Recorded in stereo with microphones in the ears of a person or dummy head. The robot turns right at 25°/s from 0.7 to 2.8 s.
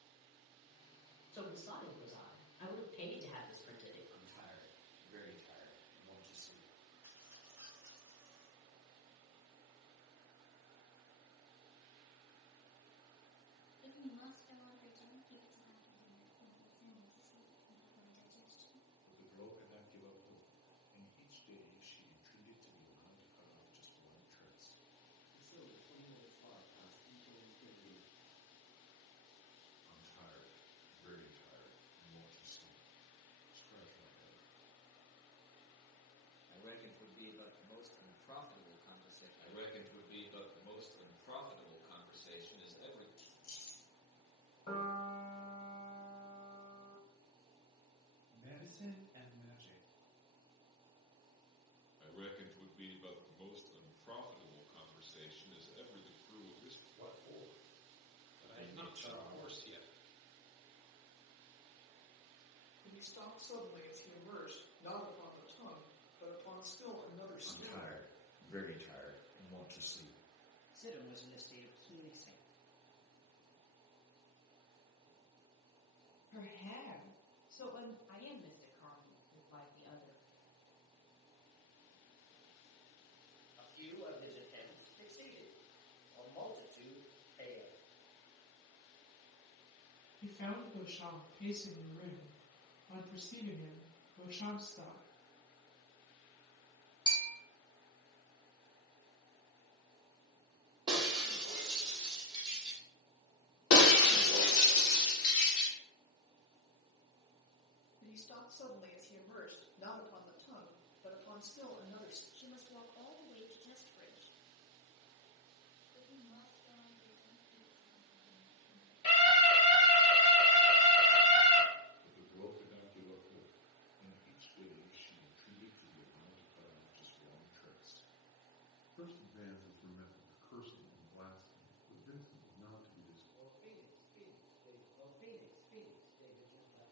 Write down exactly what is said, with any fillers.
So Masada goes on, I would have paid to have this printed. I'm tired. Very tired. I want to sleep. If you must go on again, keep it out again. To sleep and digestion. The girl could not give up hope, and each day she entreated to be allowed to cut off just one tress. So, something was far past equal. I'm tired. Very tired. I want to sleep. Scratch my head. I reckon it would be about the most unprofitable conversation. I reckon it would be about the most unprofitable conversation is ever. Medicine and magic. I reckon it would be about the most unprofitable conversation as ever the crew of this. What for? But I have not shot a horse yet. When you stop suddenly, it's the immerse, not upon the tongue, but upon still another skin. I'm tired, very tired, and want to sleep. Sidon was in a state of keen excitement. Her hair? So um, I am Mister Carmen, replied the other. A few of his attempts succeeded, a multitude failed. He found Beauchamp pacing in the ring. On perceiving him, Beauchamp stopped. But he stopped suddenly as he emerged, not upon the tongue, but upon still another. She must walk all the way to Testbridge. But he must go on the First advances were met with cursing and blasphemy, but Vincent was not to be disqualified. Phoenix, Phoenix, David. Oh, Phoenix, Phoenix, David, just like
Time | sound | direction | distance
1.3 | a woman speaking | 10° left | 1.2 m
4.1 | a man speaking | 60° right (ahead or behind) | 0.6 m
7.0 | a squeak | 15° right (ahead or behind) | 0.6 m
13.8 | a woman speaking | 65° left (ahead or behind) | 1.0 m
19.1 | a man speaking | 65° left (ahead or behind) | 0.7 m
25.3 | a man speaking | 45° left (ahead or behind) | 0.7 m
29.9 | a man speaking | 50° left (ahead or behind) | 0.9 m
36.5 | a man speaking | 20° left (ahead or behind) | 0.5 m
39.4 | a man speaking | 55° left (ahead or behind) | 0.7 m
43.2 | keys jangling | 50° left (ahead or behind) | 0.5 m
44.7 | a piano | 45° left (ahead or behind) | 1.0 m
48.3 | a man speaking | 15° right (ahead or behind) | 1.2 m
52.0 | a man speaking | 5° left (ahead or behind) | 0.5 m
56.9 | a man speaking | 35° right (ahead or behind) | 0.9 m
58.4 | a man speaking | 25° right (ahead or behind) | 0.5 m
62.8 | a woman speaking | 40° left (ahead or behind) | 1.1 m
67.5 | a man speaking | 20° left (ahead or behind) | 0.6 m
70.8 | a man speaking | 50° left (ahead or behind) | 1.4 m
76.3 | a woman speaking | 50° left (ahead or behind) | 1.2 m
78.1 | a woman speaking | 75° left (ahead or behind) | 0.5 m
83.6 | a man speaking | 15° left (ahead or behind) | 0.8 m
90.2 | a woman speaking | 55° left (ahead or behind) | 1.4 m
97.1 | a bell | 25° left (ahead or behind) | 0.5 m
100.9 | breaking glass | 20° right (ahead or behind) | 0.7 m
103.7 | breaking glass | 65° left (ahead or behind) | 0.7 m
108.0 | a woman speaking | 45° left (ahead or behind) | 0.8 m
112.3 | a woman speaking | 35° left (ahead or behind) | 0.5 m
115.9 | a woman speaking | 35° left (ahead or behind) | 0.9 m
119.0 | a scream | 40° left (ahead or behind) | 1.3 m
122.0 | a man speaking | 45° left (ahead or behind) | 0.8 m
129.0 | a man speaking | 55° left (ahead or behind) | 0.6 m
133.3 | a man speaking | 50° left (ahead or behind) | 1.1 m
134.9 | a man speaking | 40° left (ahead or behind) | 0.8 m